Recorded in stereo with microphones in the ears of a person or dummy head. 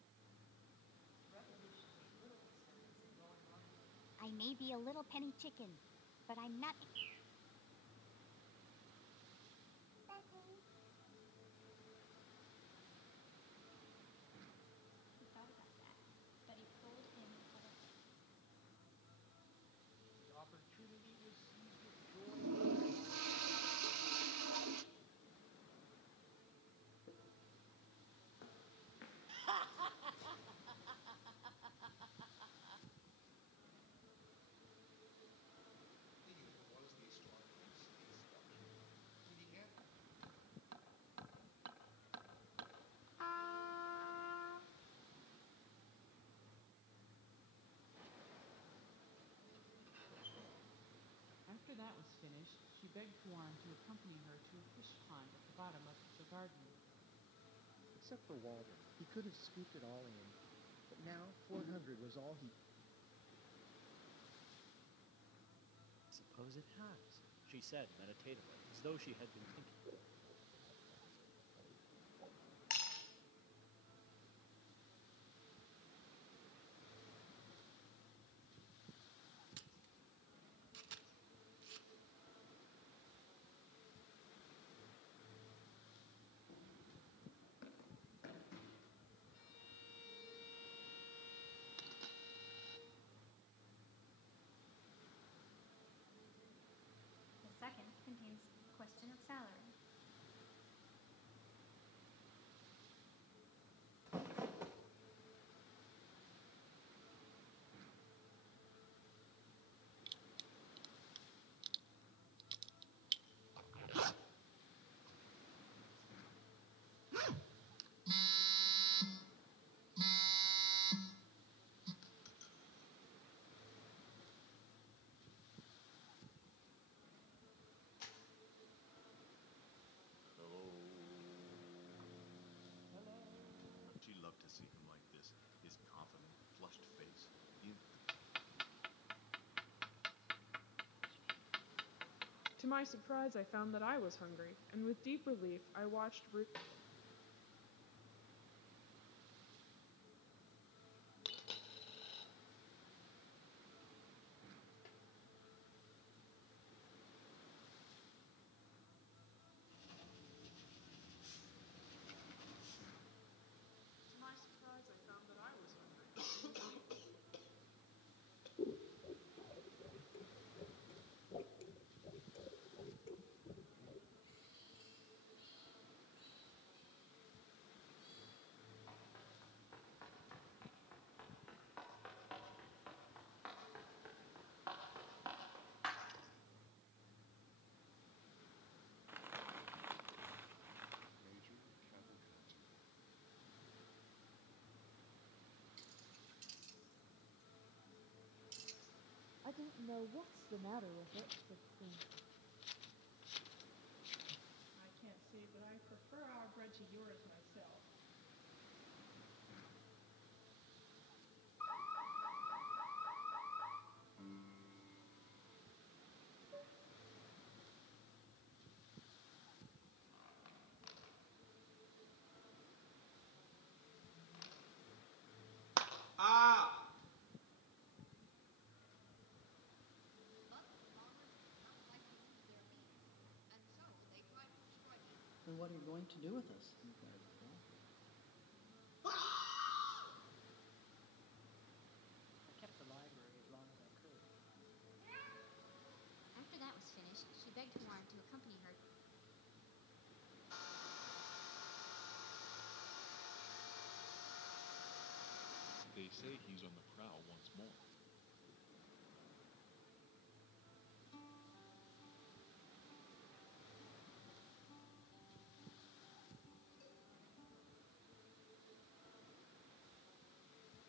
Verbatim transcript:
I may be a little penny chicken, but I'm not... He thought about that, but he pulled in other things. The opportunity was seized with joy. After that was finished, she begged Juan to accompany her to a fish pond at the bottom of the garden. Except for Walter, he could have scooped it all in, but now four hundred was all he... Suppose it has, she said meditatively, as though she had been thinking. The second contains question of salary. She loved to see him like this, his confident, flushed face. The to my surprise, I found that I was hungry, and with deep relief, I watched Ruth. To my surprise, I found that I was hungry. Major Cavalcanti. I don't know what's the matter with it, said Queen. I can't say, but I prefer our bread to yours myself. Ah! But the farmers did not like to lose their bees, and so they tried to destroy me. Then what are you going to do with us? Inquired the fool. I kept the library as long as I could. After that was finished, she begged Juan to accompany her. They say he's on the prowl once more.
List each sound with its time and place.
1.2 s a woman speaking: 10° left (ahead or behind), 9.5 m
4.2 s a man speaking: 15° left (ahead or behind), 0.5 m
7.0 s a bird: 70° right (ahead or behind), 0.9 m
10.1 s a child speaking: 20° right (ahead or behind), 1.2 m
15.2 s a woman speaking: 30° left (ahead or behind), 4.5 m
20.2 s a man speaking: 5° left (ahead or behind), 2.5 m
22.3 s a toilet flushing: 85° right, 1.3 m
27.1 s footsteps: 50° left (ahead or behind), 7 m; by 30.3 s 65° left (ahead or behind), 6 m
29.3 s laughter: 30° right (ahead or behind), 1.3 m
36.2 s a man speaking: 45° left (ahead or behind), 9 m
39.8 s hammering: 60° right (ahead or behind), 3.5 m
43.2 s a trumpet: 90° left, 1.9 m
47.9 s a sliding door: 10° right (ahead or behind), 6 m
51.5 s a woman speaking: 20° right (ahead or behind), 1.3 m
58.0 s a man speaking: 20° right (ahead or behind), 0.6 m
61.5 s a whoosh: 5° left (ahead or behind), 7.5 m
66.1 s a man speaking: 45° right (ahead or behind), 0.7 m
69.8 s scissors: 35° right (ahead or behind), 1.3 m
72.7 s breaking glass: 45° left (ahead or behind), 6.5 m
79.6 s a camera shutter: 55° right (ahead or behind), 1.5 m
86.5 s running footsteps: 45° left (ahead or behind), 3.5 m; by 88.9 s 55° left (ahead or behind), 7 m
89.3 s a violin: 45° left (ahead or behind), 7.5 m
91.8 s a dropped coin: 65° right (ahead or behind), 2.5 m
97.4 s a woman speaking: 10° left (ahead or behind), 4 m
104.1 s crumpling: 10° right (ahead or behind), 2.5 m
110.1 s crushing: 25° right (ahead or behind), 0.6 m
113.6 s a zipper: 85° right, 0.8 m
118.1 s a phone buzzing: 25° right (ahead or behind), 3 m
122.0 s a dropped coin: 75° left (ahead or behind), 6 m
128.0 s a clap: 50° left (ahead or behind), 5 m
130.2 s singing: 30° right (ahead or behind), 1.5 m
134.0 s a man speaking: 75° left (ahead or behind), 1.9 m
138.1 s ticking: 5° right (ahead or behind), 0.5 m
142.6 s a woman speaking: 55° left (ahead or behind), 0.7 m
146.6 s a snare drum: 5° left (ahead or behind), 3.5 m
151.2 s a dropped coin: 35° left (ahead or behind), 3.5 m
154.8 s tapping: 45° left (ahead or behind), 4.5 m
159.7 s writing: 55° left (ahead or behind), 9.5 m
164.1 s a woman speaking: 70° left (ahead or behind), 4.5 m
166.2 s a cough: 75° left (ahead or behind), 3.5 m
168.6 s scissors: 30° left (ahead or behind), 2 m
174.2 s a bird: 25° left (ahead or behind), 9 m
178.9 s running footsteps: 20° left (ahead or behind), 10 m; by 186.3 s 25° right (ahead or behind), 8 m
185.8 s breaking glass: 5° right (ahead or behind), 4.5 m
189.1 s crumpling: 15° right (ahead or behind), 0.9 m
191.2 s a man speaking: 45° right (ahead or behind), 2.5 m
195.8 s keys jangling: 40° right (ahead or behind), 4 m
199.4 s a woman speaking: 30° right (ahead or behind), 0.9 m
201.1 s scissors: 30° left (ahead or behind), 1.2 m
204.8 s a woman speaking: 40° right (ahead or behind), 4.5 m
211.6 s an alarm: 10° left (ahead or behind), 2.5 m
214.2 s a piano: 5° right (ahead or behind), 9 m
216.5 s dishes clattering: 10° right (ahead or behind), 5 m
220.1 s a squeak: 85° left, 8.5 m
225.8 s a scream: 65° right (ahead or behind), 3 m
230.4 s a woman speaking: 55° right (ahead or behind), 3.5 m
235.5 s a man speaking: 30° left (ahead or behind), 2 m
239.0 s a scream: 75° left (ahead or behind), 5 m
242.5 s a man speaking: 5° right (ahead or behind), 3.5 m
244.9 s a cat meowing: 35° right (ahead or behind), 5 m
246.3 s a woman speaking: 70° left (ahead or behind), 2.5 m
247.8 s writing: 65° right (ahead or behind), 1.6 m
250.5 s a hair dryer: 85° left, 1.8 m
255.9 s a man speaking: 40° left (ahead or behind), 1.9 m
261.1 s a guitar: 20° left (ahead or behind), 4 m
266.8 s a cowbell: 50° left (ahead or behind), 7 m